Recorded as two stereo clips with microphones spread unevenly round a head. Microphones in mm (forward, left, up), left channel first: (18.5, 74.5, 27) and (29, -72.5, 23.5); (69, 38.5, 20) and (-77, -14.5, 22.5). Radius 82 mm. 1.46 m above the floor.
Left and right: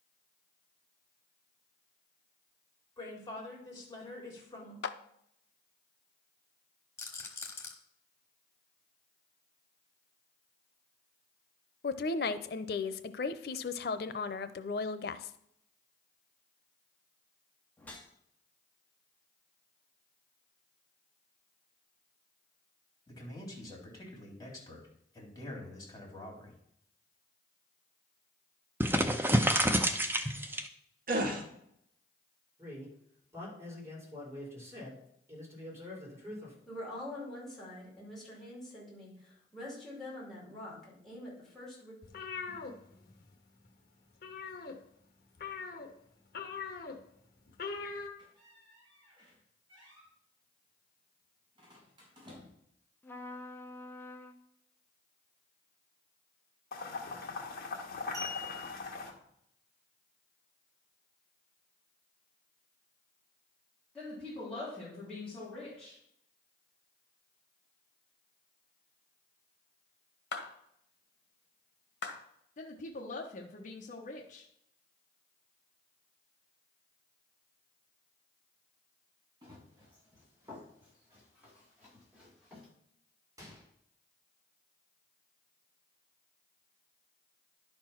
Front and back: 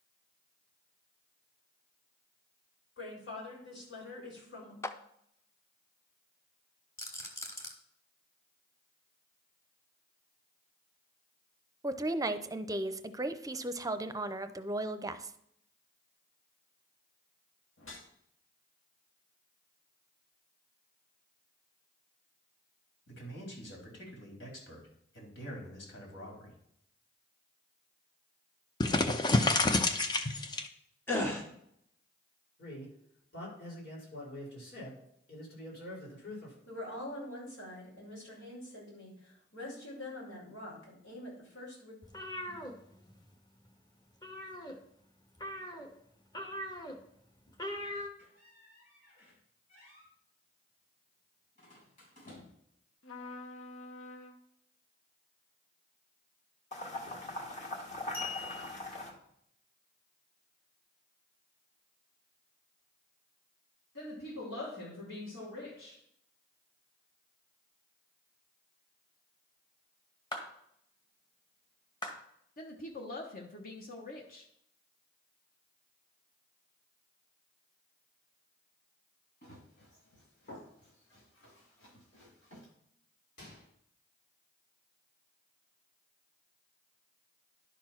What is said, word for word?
Grandfather, this letter is from... For three nights and days, a great feast was held in honor of the royal guests. The Comanches are particularly expert and daring in this kind of robbery. Three, but as against what we've just said, it is to be observed that the truth of... We were all on one side, and Mister Haynes said to me, "Rest your gun on that rock and aim at the first... Re ow! Ow! Ow! Ow! Ow! Then the people love him for being so rich. Then the people love him for being so rich.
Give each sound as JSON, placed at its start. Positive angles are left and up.
{"t": 3.0, "sound": "a woman speaking", "azimuth_deg": 25, "distance_m": 4.0}
{"t": 4.8, "sound": "a clap", "azimuth_deg": 95, "distance_m": 0.6}
{"t": 7.0, "sound": "a rattle", "azimuth_deg": 55, "distance_m": 1.3}
{"t": 11.8, "sound": "a woman speaking", "azimuth_deg": 130, "distance_m": 0.6}
{"t": 17.8, "sound": "a whoosh", "azimuth_deg": 15, "distance_m": 1.7}
{"t": 23.1, "sound": "a man speaking", "azimuth_deg": 25, "distance_m": 4.0}
{"t": 28.8, "sound": "crumpling", "azimuth_deg": -20, "distance_m": 0.6}
{"t": 31.1, "sound": "a gasp", "azimuth_deg": -60, "distance_m": 1.6}
{"t": 32.6, "sound": "a man speaking", "azimuth_deg": -10, "distance_m": 5.0}
{"t": 36.7, "sound": "a woman speaking", "azimuth_deg": 5, "distance_m": 5.0}
{"t": 42.0, "sound": "a cat meowing", "azimuth_deg": 85, "distance_m": 1.2}
{"t": 48.2, "sound": "a squeak", "azimuth_deg": -25, "distance_m": 5.0}
{"t": 53.0, "sound": "a trumpet", "azimuth_deg": 20, "distance_m": 0.9}
{"t": 56.7, "sound": "boiling", "azimuth_deg": 65, "distance_m": 1.9}
{"t": 58.1, "sound": "a clink", "azimuth_deg": -20, "distance_m": 5.5}
{"t": 64.0, "sound": "a woman speaking", "azimuth_deg": 10, "distance_m": 3.5}
{"t": 70.3, "sound": "a clap", "azimuth_deg": 85, "distance_m": 1.8}
{"t": 72.6, "sound": "a woman speaking", "azimuth_deg": 55, "distance_m": 1.2}
{"t": 79.4, "sound": "running footsteps", "azimuth_deg": -20, "distance_m": 6.5}
{"t": 83.4, "sound": "a microwave", "azimuth_deg": -15, "distance_m": 4.5}